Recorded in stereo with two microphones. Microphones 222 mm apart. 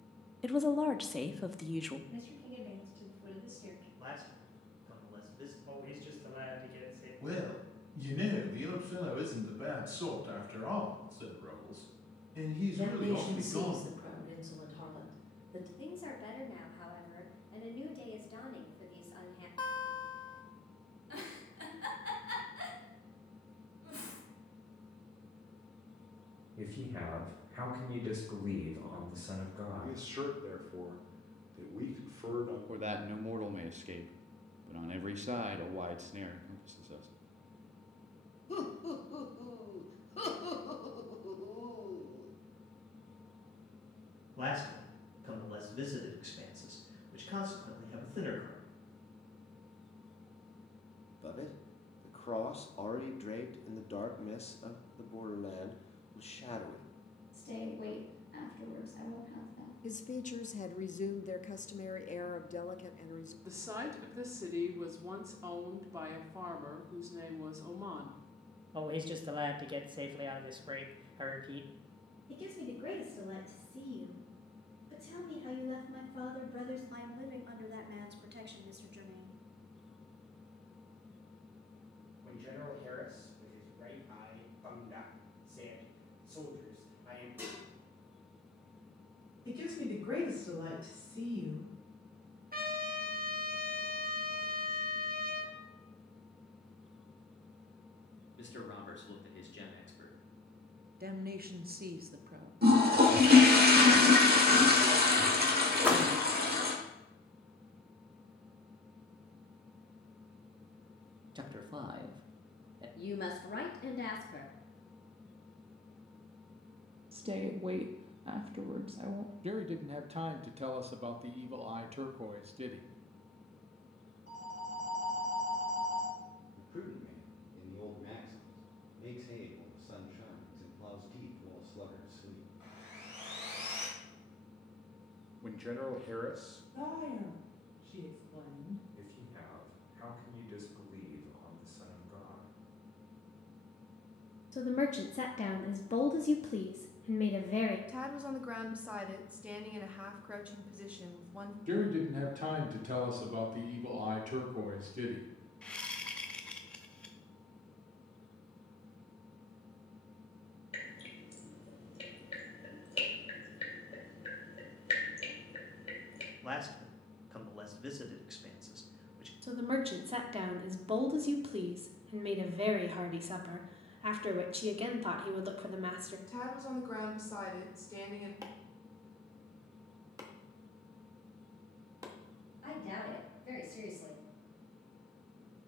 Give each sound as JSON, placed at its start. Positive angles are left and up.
{"t": 0.4, "sound": "a woman speaking", "side_deg": 0, "distance_m": 0.6}
{"t": 2.1, "sound": "a woman speaking", "side_deg": -10, "distance_m": 3.5}
{"t": 4.0, "sound": "a man speaking", "side_deg": -15, "distance_m": 2.0}
{"t": 5.7, "sound": "a man speaking", "side_deg": -45, "distance_m": 3.0}
{"t": 7.2, "sound": "a man speaking", "side_deg": -10, "distance_m": 4.0}
{"t": 12.8, "sound": "a woman speaking", "side_deg": -35, "distance_m": 3.5}
{"t": 15.8, "sound": "a woman speaking", "side_deg": 25, "distance_m": 1.8}
{"t": 19.6, "sound": "a guitar", "side_deg": 20, "distance_m": 0.9}
{"t": 21.1, "sound": "a giggle", "side_deg": -85, "distance_m": 1.6}
{"t": 26.6, "sound": "a man speaking", "side_deg": -15, "distance_m": 2.0}
{"t": 29.8, "sound": "a man speaking", "side_deg": -15, "distance_m": 1.9}
{"t": 32.7, "sound": "a man speaking", "side_deg": -30, "distance_m": 0.6}
{"t": 38.5, "sound": "laughter", "side_deg": 30, "distance_m": 1.2}
{"t": 44.4, "sound": "a man speaking", "side_deg": -35, "distance_m": 3.0}
{"t": 51.2, "sound": "a man speaking", "side_deg": 30, "distance_m": 0.9}
{"t": 57.3, "sound": "a woman speaking", "side_deg": 45, "distance_m": 4.0}
{"t": 59.8, "sound": "a woman speaking", "side_deg": 35, "distance_m": 0.5}
{"t": 63.5, "sound": "a woman speaking", "side_deg": -15, "distance_m": 1.2}
{"t": 68.7, "sound": "a man speaking", "side_deg": -20, "distance_m": 0.8}
{"t": 72.3, "sound": "a woman speaking", "side_deg": 30, "distance_m": 4.0}
{"t": 76.9, "sound": "a woman speaking", "side_deg": -50, "distance_m": 1.1}
{"t": 82.2, "sound": "a man speaking", "side_deg": 5, "distance_m": 3.5}
{"t": 87.4, "sound": "dishes clattering", "side_deg": -10, "distance_m": 3.0}
{"t": 89.5, "sound": "a woman speaking", "side_deg": -10, "distance_m": 4.0}
{"t": 92.5, "sound": "a trumpet", "side_deg": -40, "distance_m": 0.8}
{"t": 98.4, "sound": "a man speaking", "side_deg": 55, "distance_m": 1.8}
{"t": 101.0, "sound": "a woman speaking", "side_deg": -45, "distance_m": 0.6}
{"t": 102.6, "sound": "a toilet flushing", "side_deg": -45, "distance_m": 1.2}
{"t": 105.8, "sound": "a splash", "side_deg": -10, "distance_m": 1.1}
{"t": 111.3, "sound": "a man speaking", "side_deg": -20, "distance_m": 0.8}
{"t": 113.0, "sound": "a woman speaking", "side_deg": 45, "distance_m": 0.7}
{"t": 117.1, "sound": "a woman speaking", "side_deg": -25, "distance_m": 0.5}
{"t": 119.4, "sound": "a man speaking", "side_deg": -30, "distance_m": 0.6}
{"t": 124.3, "sound": "a phone ringing", "side_deg": -45, "distance_m": 4.0}
{"t": 126.6, "sound": "a man speaking", "side_deg": 30, "distance_m": 1.9}
{"t": 132.6, "sound": "sawing", "side_deg": -5, "distance_m": 3.5}
{"t": 135.4, "sound": "a man speaking", "side_deg": 0, "distance_m": 0.8}
{"t": 136.7, "sound": "a woman speaking", "side_deg": 35, "distance_m": 4.0}
{"t": 138.9, "sound": "a man speaking", "side_deg": -15, "distance_m": 3.5}
{"t": 144.5, "sound": "a woman speaking", "side_deg": 35, "distance_m": 0.7}
{"t": 147.9, "sound": "a woman speaking", "side_deg": -5, "distance_m": 1.0}
{"t": 151.7, "sound": "a man speaking", "side_deg": -35, "distance_m": 1.9}
{"t": 155.6, "sound": "a whoosh", "side_deg": 5, "distance_m": 0.7}
{"t": 160.7, "sound": "dripping", "side_deg": 25, "distance_m": 2.5}
{"t": 166.4, "sound": "a man speaking", "side_deg": -5, "distance_m": 1.1}
{"t": 169.4, "sound": "a woman speaking", "side_deg": -25, "distance_m": 1.0}
{"t": 176.3, "sound": "a woman speaking", "side_deg": 15, "distance_m": 2.5}
{"t": 178.4, "sound": "chopping", "side_deg": -15, "distance_m": 1.1}
{"t": 182.6, "sound": "a woman speaking", "side_deg": 40, "distance_m": 4.5}